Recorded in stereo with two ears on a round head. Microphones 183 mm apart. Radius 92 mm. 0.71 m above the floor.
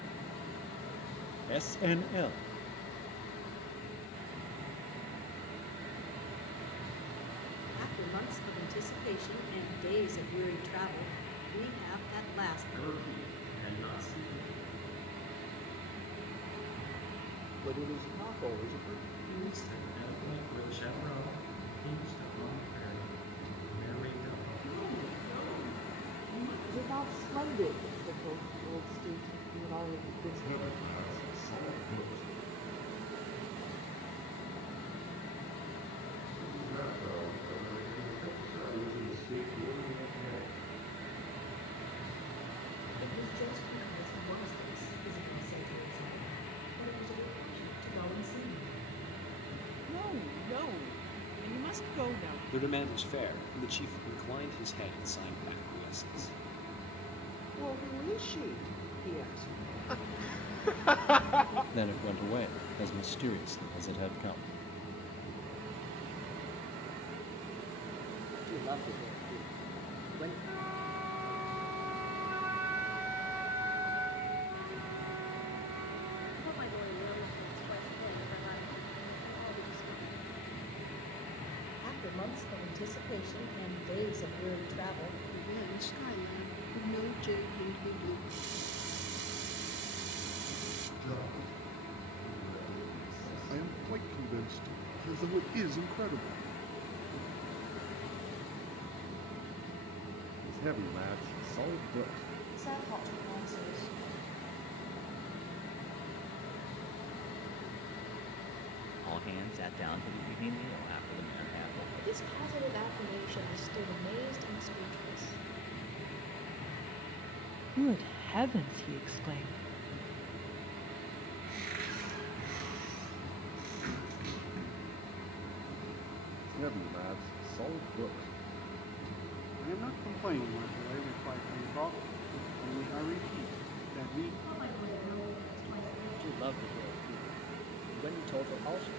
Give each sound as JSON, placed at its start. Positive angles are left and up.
{"t": 1.5, "sound": "a man speaking", "side_deg": 30, "distance_m": 0.6}
{"t": 7.8, "sound": "a woman speaking", "side_deg": 70, "distance_m": 2.5}
{"t": 12.7, "sound": "a man speaking", "side_deg": 15, "distance_m": 7.5}
{"t": 17.6, "sound": "a man speaking", "side_deg": -10, "distance_m": 2.0}
{"t": 19.3, "sound": "a man speaking", "side_deg": 60, "distance_m": 9.0}
{"t": 24.6, "sound": "a woman speaking", "side_deg": 50, "distance_m": 7.0}
{"t": 26.7, "sound": "a woman speaking", "side_deg": -15, "distance_m": 1.6}
{"t": 30.3, "sound": "a man speaking", "side_deg": 35, "distance_m": 5.5}
{"t": 36.4, "sound": "a man speaking", "side_deg": -15, "distance_m": 10.0}
{"t": 43.0, "sound": "a woman speaking", "side_deg": 75, "distance_m": 3.0}
{"t": 49.9, "sound": "a woman speaking", "side_deg": -30, "distance_m": 0.9}
{"t": 52.5, "sound": "a man speaking", "side_deg": 30, "distance_m": 1.8}
{"t": 57.6, "sound": "a woman speaking", "side_deg": 5, "distance_m": 2.5}
{"t": 59.6, "sound": "laughter", "side_deg": 5, "distance_m": 0.9}
{"t": 61.7, "sound": "a man speaking", "side_deg": 30, "distance_m": 0.9}
{"t": 68.5, "sound": "a man speaking", "side_deg": -15, "distance_m": 2.0}
{"t": 70.5, "sound": "a flute", "side_deg": -10, "distance_m": 7.0}
{"t": 76.4, "sound": "a woman speaking", "side_deg": 60, "distance_m": 2.0}
{"t": 81.8, "sound": "a woman speaking", "side_deg": 20, "distance_m": 3.0}
{"t": 85.3, "sound": "a woman speaking", "side_deg": 60, "distance_m": 1.4}
{"t": 88.3, "sound": "a running tap", "side_deg": -50, "distance_m": 1.7}
{"t": 91.0, "sound": "a man speaking", "side_deg": 55, "distance_m": 7.5}
{"t": 93.5, "sound": "a man speaking", "side_deg": -45, "distance_m": 1.1}
{"t": 100.4, "sound": "a man speaking", "side_deg": -50, "distance_m": 0.7}
{"t": 102.6, "sound": "a woman speaking", "side_deg": 15, "distance_m": 5.0}
{"t": 109.0, "sound": "a man speaking", "side_deg": 35, "distance_m": 0.5}
{"t": 112.0, "sound": "a woman speaking", "side_deg": -40, "distance_m": 2.5}
{"t": 117.8, "sound": "a woman speaking", "side_deg": -5, "distance_m": 0.6}
{"t": 121.4, "sound": "a cupboard door", "side_deg": -40, "distance_m": 6.5}
{"t": 126.4, "sound": "a man speaking", "side_deg": -20, "distance_m": 1.1}
{"t": 129.6, "sound": "a man speaking", "side_deg": 10, "distance_m": 1.9}
{"t": 134.4, "sound": "a woman speaking", "side_deg": 60, "distance_m": 7.0}
{"t": 136.2, "sound": "a man speaking", "side_deg": -25, "distance_m": 0.6}